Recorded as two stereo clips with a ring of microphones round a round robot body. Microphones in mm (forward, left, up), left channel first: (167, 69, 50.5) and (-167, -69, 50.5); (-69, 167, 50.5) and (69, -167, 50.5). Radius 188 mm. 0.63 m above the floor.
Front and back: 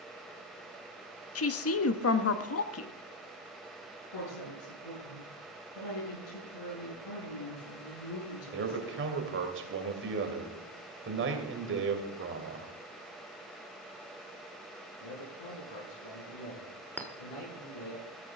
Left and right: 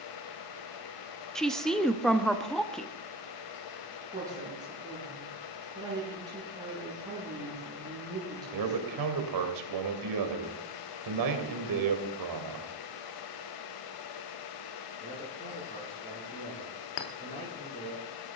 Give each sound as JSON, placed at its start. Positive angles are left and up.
{"t": 1.4, "sound": "a woman speaking", "azimuth_deg": 25, "distance_m": 1.0}
{"t": 4.1, "sound": "a woman speaking", "azimuth_deg": 15, "distance_m": 8.0}
{"t": 8.5, "sound": "a man speaking", "azimuth_deg": -100, "distance_m": 3.0}
{"t": 15.0, "sound": "a man speaking", "azimuth_deg": 40, "distance_m": 9.5}
{"t": 17.0, "sound": "a clink", "azimuth_deg": 110, "distance_m": 1.3}